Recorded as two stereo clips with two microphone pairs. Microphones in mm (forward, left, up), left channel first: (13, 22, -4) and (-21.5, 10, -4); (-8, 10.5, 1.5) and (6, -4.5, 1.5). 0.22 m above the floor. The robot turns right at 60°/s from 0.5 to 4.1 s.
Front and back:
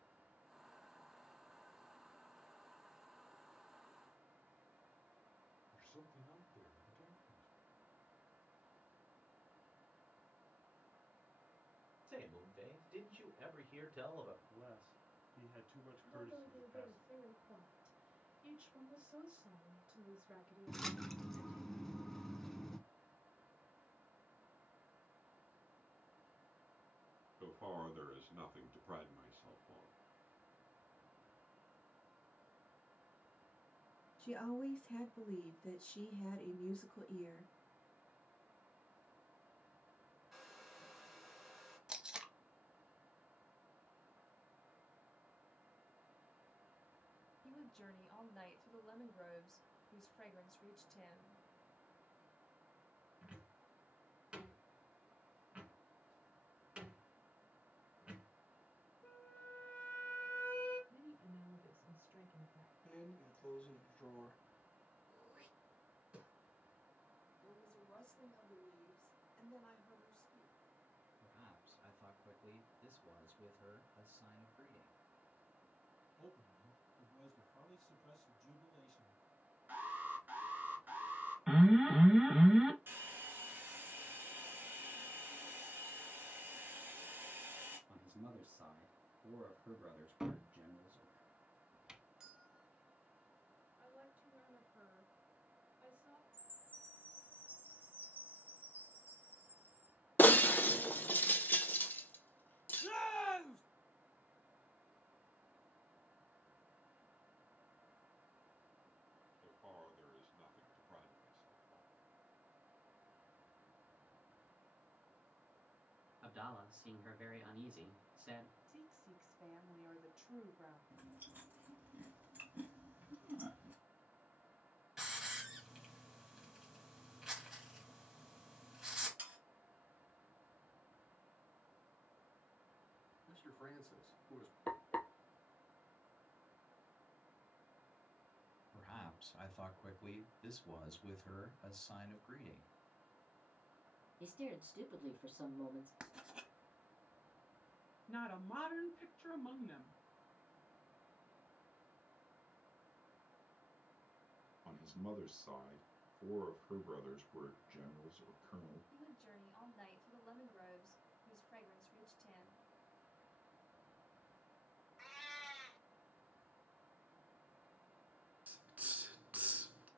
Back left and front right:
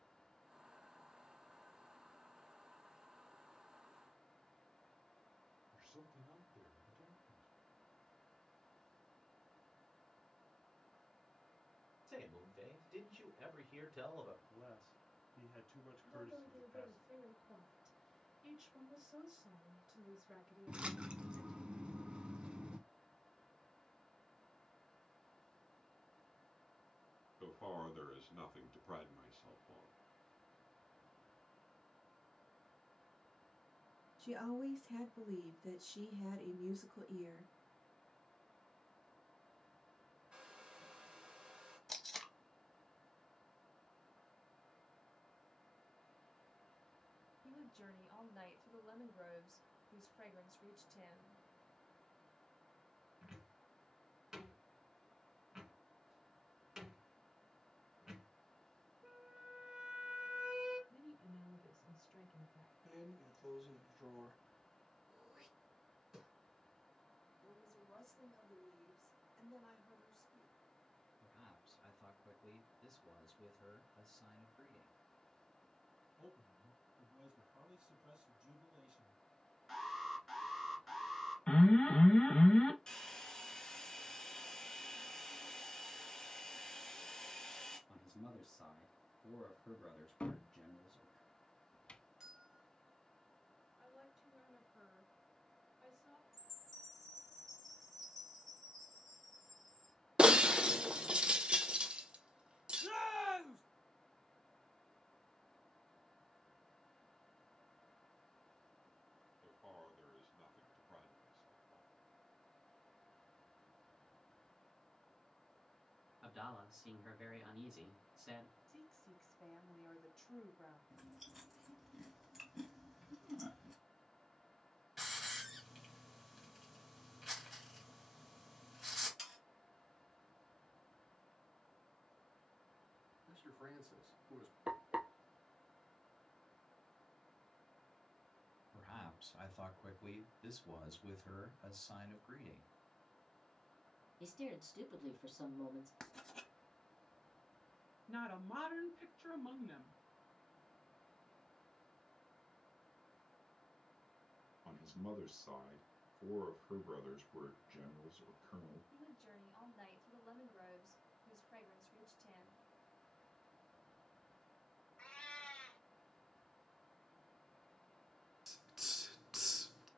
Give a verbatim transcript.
There's something out there in the darkness. Say, Moonface, didn't you ever hear tell of a... Alas, he had too much courtesy to pass. Although they were very quiet, each one was so sorry to lose Raggedy Ann. So far, there is nothing to pride myself on. She always had believed that she had a musical ear. He would journey all night through the lemon groves whose fragrance reached him. Many analogous and striking facts. In and closing the drawer. There was a rustling of the leaves, and then I heard her speak. Perhaps, I thought quickly, this was, with her, a sign of greeting. Opening, it was with hardly suppressed jubilation. On his mother's side, four of her brothers were generals or... I like to learn of her. I saw... Closed! So far, there is nothing to pride myself on. Abdallah, seeing her very uneasy, said, Seek-Seek's family are the true brown. Mister Francis, who was... Perhaps, I thought quickly, this was, with her, a sign of greeting. He stared stupidly for some moments. Not a modern picture among them. On his mother's side, four of her brothers were generals or colonels. He would journey all night through the lemon groves whose fragrance reached him.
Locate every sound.
5.7 s a man speaking: 30° right, 2 m
12.1 s a man speaking: 110° right, 2.5 m
14.5 s a man speaking: 160° right, 1.2 m
16.0 s a woman speaking: 110° right, 3 m
20.7 s a splash: 60° right, 0.7 m
27.4 s a man speaking: 165° right, 2 m
34.2 s a woman speaking: 30° left, 1.1 m
40.3 s a hair dryer: 75° right, 1.2 m
41.9 s tape being pulled: 160° right, 0.8 m
47.4 s a woman speaking: 85° left, 1.0 m
53.2 s a cupboard door: 105° right, 1.6 m
59.0 s a flute: 15° right, 0.9 m
60.9 s a woman speaking: 165° right, 2.5 m
62.9 s a drawer: 30° left, 0.9 m
65.1 s throat clearing: 105° right, 3 m
67.4 s a woman speaking: 65° left, 1.4 m
71.2 s a man speaking: 155° right, 2 m
76.2 s a man speaking: 65° right, 2 m
79.7 s an alarm: 130° right, 1.7 m
81.5 s an alarm: 125° left, 1.0 m
82.9 s a hair dryer: 175° right, 2 m
87.9 s a man speaking: 160° right, 1.3 m
90.2 s a cupboard door: 130° left, 0.5 m
92.2 s a bell: 95° right, 1.4 m
93.8 s a woman speaking: 120° right, 2.5 m
96.3 s a chime: 150° right, 2.5 m
100.2 s breaking glass: 10° right, 0.5 m
102.8 s a shout: 30° right, 1.0 m
109.4 s a man speaking: 130° right, 1.2 m
116.2 s a man speaking: 110° right, 2 m
118.7 s a woman speaking: straight behind, 0.9 m
120.9 s chewing: 125° right, 1.9 m
125.0 s a hiss: 115° right, 1.7 m
129.2 s sawing: 125° right, 2.5 m
133.3 s a man speaking: 30° right, 1.9 m
134.7 s frying: 30° right, 1.0 m
138.7 s a man speaking: 80° left, 1.1 m
144.2 s a man speaking: 130° right, 2 m
146.0 s writing: 175° left, 0.7 m
148.1 s a woman speaking: 60° left, 1.1 m
154.7 s a man speaking: 105° right, 1.6 m
158.9 s a woman speaking: 75° left, 1.3 m
165.0 s a cat meowing: 110° left, 0.8 m
168.5 s a hiss: 120° right, 0.6 m